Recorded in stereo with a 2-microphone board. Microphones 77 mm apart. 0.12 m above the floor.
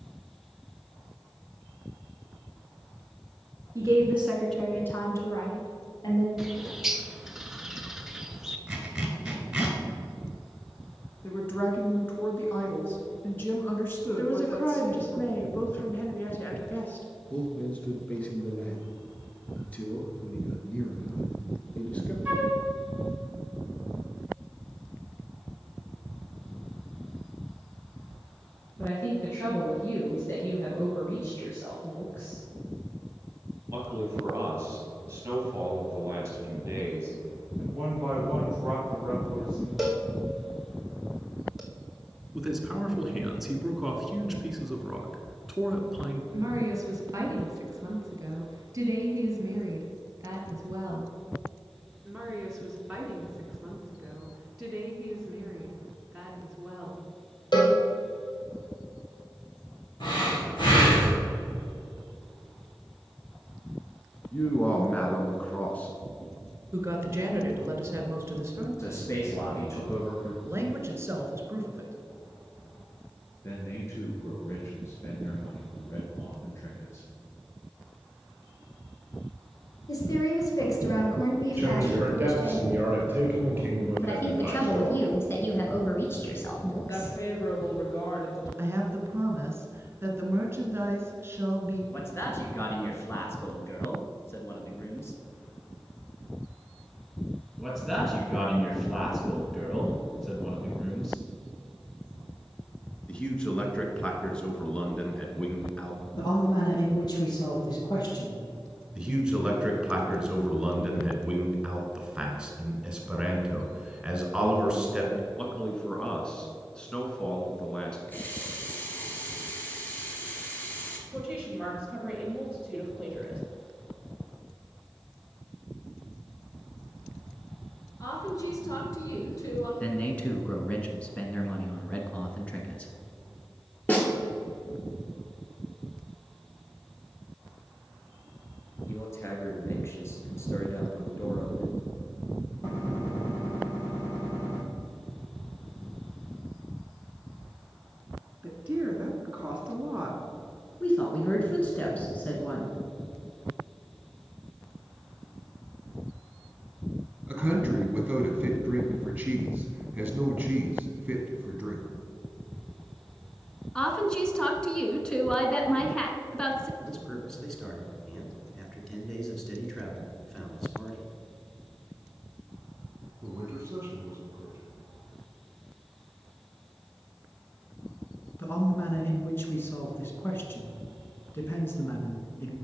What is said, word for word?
He gave the secretary time to write, and then leave. They were dragging them toward the idols, and Jim understood. There was a cry of dismay, both from Henrietta and Guest. Both men stood facing the lamp, until, when they got near enough, they discovered it. But I think the trouble with you is that you have overreached yourself, Wilkes. Luckily for us, the snowfall of the last few days, and one by one dropped the revelers. With his powerful hands, he broke off huge pieces of rock, tore up pine. Marius was fighting six months ago. Today he is married. That as well. Marius was fighting six months ago. Today he is married. That as well. You are Madame Cross. Who got the janitor to let us have most of this food? The space lobby took over. Language itself is proof of it. Then they too were rich and spent their money for red cloth and trinkets. His theory was fixed around corned beef hash. Your adepts in the art of taking the kingdom. But I think the trouble with you is that you have overreached yourself, Wilkes. That favorable regard. I have the promise that the merchandise shall be. What's that you've got in your flask, old girl? Said one of the grooms. What's that you've got in your flask, old girl? Said one of the grooms. The huge electric placards over London had winged out. The only manner in which we solve this question. The huge electric placards over London had winged out the facts in Esperanto as Oliver stepped. Luckily for us, the snowfall of the last. Quotation marks covering a multitude of plagiarism. Often she's talked to you, too. Then they too grow rich and spend their money on red cloth and trinkets. He looked haggard and anxious and started out with the door open. But dear, that would cost a lot. We thought we heard footsteps, said one. A country without a fit drink for cheese has no cheese fit for drink. Often she's talked to you, too. I bet my hat about... For this purpose they started, and after ten days of steady travel, found this party. The winter session was approaching. The only manner in which we solve this question depends the manner in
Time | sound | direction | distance
3.8 | a woman speaking | 40° right (ahead or behind) | 1.4 m
6.4 | a bird | 5° right (ahead or behind) | 0.6 m
8.7 | a zipper | 10° right (ahead or behind) | 1.5 m
11.2 | a woman speaking | 25° left (ahead or behind) | 1.7 m
14.2 | a woman speaking | 25° left (ahead or behind) | 1.6 m
17.3 | a man speaking | 15° left (ahead or behind) | 1.7 m
22.2 | a flute | 20° right (ahead or behind) | 1.8 m
28.8 | a woman speaking | 30° left (ahead or behind) | 2 m
33.7 | a man speaking | 30° right (ahead or behind) | 3 m
37.6 | a man speaking | centre (ahead or behind) | 3.5 m
39.8 | a cowbell | 5° right (ahead or behind) | 1.4 m
42.3 | a man speaking | 5° right (ahead or behind) | 1.1 m
46.3 | a woman speaking | 45° right (ahead or behind) | 1.9 m
52.0 | a woman speaking | 5° right (ahead or behind) | 1.2 m
57.5 | a cowbell | 65° left (ahead or behind) | 1.9 m
60.0 | breathing | 80° left | 3 m
64.3 | a man speaking | 20° left (ahead or behind) | 1.0 m
66.7 | a woman speaking | 35° right (ahead or behind) | 1.4 m
68.8 | a man speaking | 35° left (ahead or behind) | 1.6 m
70.5 | a man speaking | 35° right (ahead or behind) | 1.3 m
73.4 | a man speaking | 35° left (ahead or behind) | 2 m
79.9 | a woman speaking | 45° left (ahead or behind) | 2.5 m
81.6 | a man speaking | 25° right (ahead or behind) | 2 m
84.0 | a woman speaking | 30° left (ahead or behind) | 1.2 m
86.8 | a woman speaking | 45° left (ahead or behind) | 2.5 m
88.6 | a woman speaking | 35° right (ahead or behind) | 1.5 m
91.9 | a man speaking | 30° left (ahead or behind) | 1.8 m
97.6 | a man speaking | 5° left (ahead or behind) | 3 m
103.1 | a man speaking | 10° left (ahead or behind) | 1.4 m
106.2 | a man speaking | 65° left (ahead or behind) | 3 m
109.0 | a man speaking | 10° right (ahead or behind) | 1.6 m
115.4 | a man speaking | 10° left (ahead or behind) | 1.1 m
118.1 | a running tap | 25° left (ahead or behind) | 1.6 m
121.1 | a woman speaking | 5° left (ahead or behind) | 2 m
128.0 | a woman speaking | 45° left (ahead or behind) | 2 m
129.8 | a man speaking | 15° left (ahead or behind) | 1.1 m
133.9 | a snare drum | 20° left (ahead or behind) | 2.0 m
138.9 | a man speaking | 35° left (ahead or behind) | 1.9 m
142.6 | a gunshot | 30° left (ahead or behind) | 3 m
148.4 | a woman speaking | 20° right (ahead or behind) | 1.2 m
150.8 | a woman speaking | 20° left (ahead or behind) | 1.3 m
157.3 | a man speaking | 15° right (ahead or behind) | 1.5 m
163.8 | a woman speaking | 10° left (ahead or behind) | 1.1 m
166.8 | a man speaking | 5° left (ahead or behind) | 1.7 m
173.2 | a man speaking | 35° right (ahead or behind) | 3 m
178.4 | a man speaking | 30° left (ahead or behind) | 1.4 m